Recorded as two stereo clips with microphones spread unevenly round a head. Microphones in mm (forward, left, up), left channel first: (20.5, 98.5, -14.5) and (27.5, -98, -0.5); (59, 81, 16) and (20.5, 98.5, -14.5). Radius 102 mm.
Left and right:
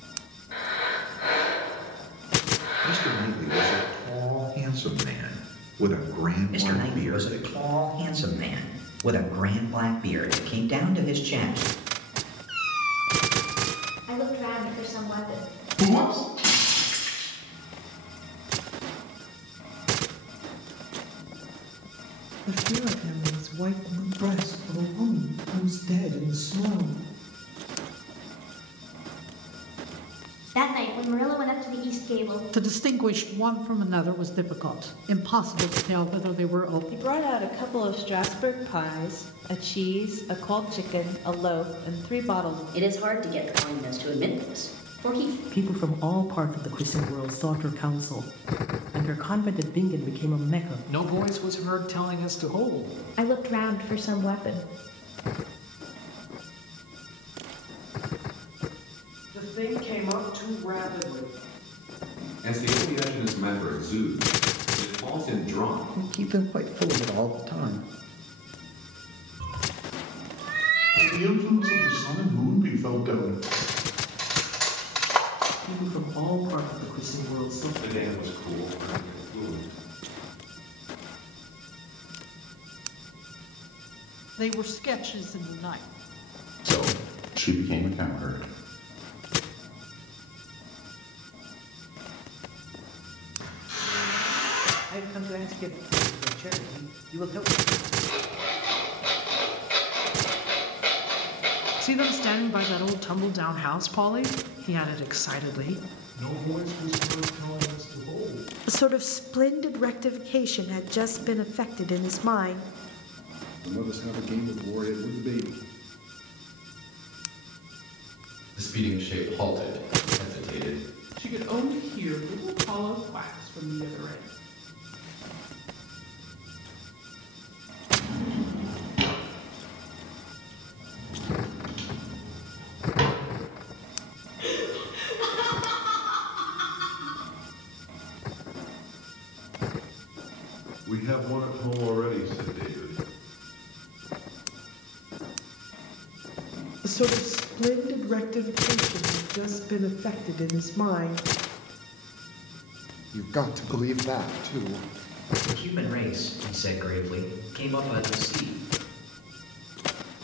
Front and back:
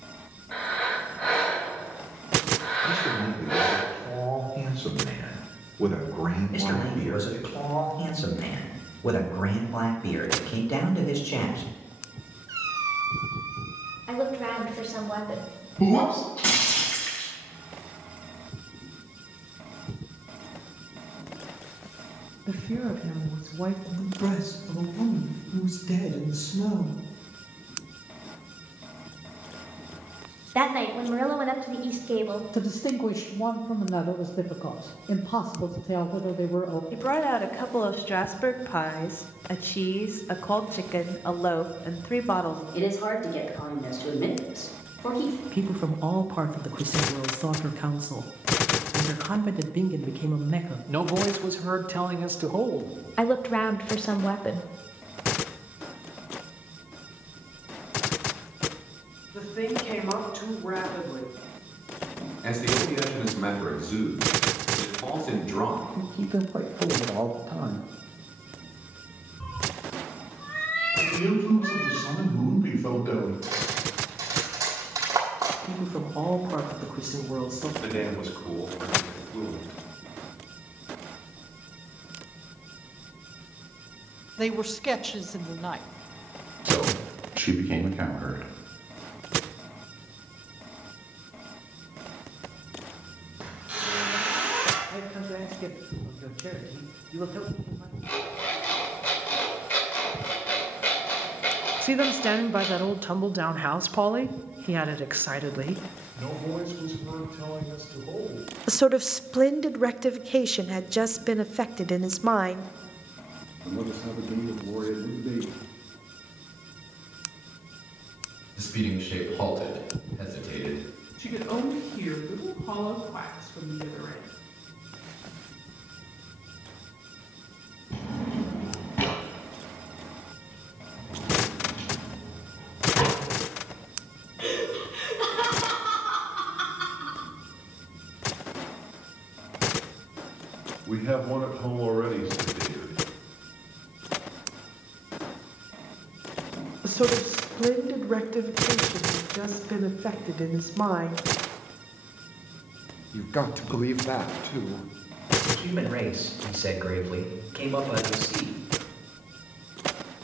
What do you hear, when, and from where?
0.5 s breathing: 50° left, 2.5 m
2.8 s a man speaking: 135° right, 1.4 m
6.5 s a man speaking: 40° right, 2.0 m
12.5 s a squeak: 175° right, 0.5 m
14.1 s a woman speaking: 75° left, 2.5 m
15.8 s breaking glass: 15° left, 4.5 m
22.5 s a woman speaking: 150° right, 0.8 m
23.9 s a man speaking: 15° right, 1.9 m
30.6 s a woman speaking: 105° left, 1.9 m
32.5 s a man speaking: 85° right, 0.6 m
36.9 s a woman speaking: 35° left, 1.1 m
42.7 s a woman speaking: 40° right, 1.8 m
45.5 s a woman speaking: 170° left, 0.7 m
50.9 s a man speaking: 110° left, 1.1 m
53.2 s a woman speaking: 40° left, 0.7 m
59.3 s a woman speaking: 25° left, 3 m
62.4 s a man speaking: 40° left, 4 m
66.0 s a man speaking: 140° right, 0.8 m
69.4 s a cat meowing: 65° right, 1.6 m
71.0 s a man speaking: straight ahead, 4.5 m
73.4 s cutlery clinking: straight behind, 1.3 m
75.6 s a woman speaking: 85° left, 1.6 m
77.8 s a man speaking: 40° left, 4.5 m
84.4 s a man speaking: 65° left, 0.7 m
86.7 s a man speaking: 160° left, 1.3 m
93.4 s a squeak: 85° left, 3.5 m
94.9 s a man speaking: straight behind, 1.3 m
98.0 s an alarm clock: 10° left, 3 m
101.8 s a woman speaking: 110° left, 0.7 m
106.2 s a man speaking: 105° left, 3.5 m
108.7 s a woman speaking: 80° left, 0.6 m
113.7 s a man speaking: 140° right, 1.2 m
118.6 s a man speaking: straight ahead, 5 m
121.2 s a woman speaking: 20° right, 1.7 m
127.9 s a drawer: 30° right, 3 m
134.4 s laughter: 50° left, 2.5 m
140.9 s a man speaking: 95° left, 2.5 m
146.8 s a woman speaking: 140° left, 1.0 m
153.1 s a man speaking: 20° left, 0.9 m
155.5 s a man speaking: 110° left, 2.5 m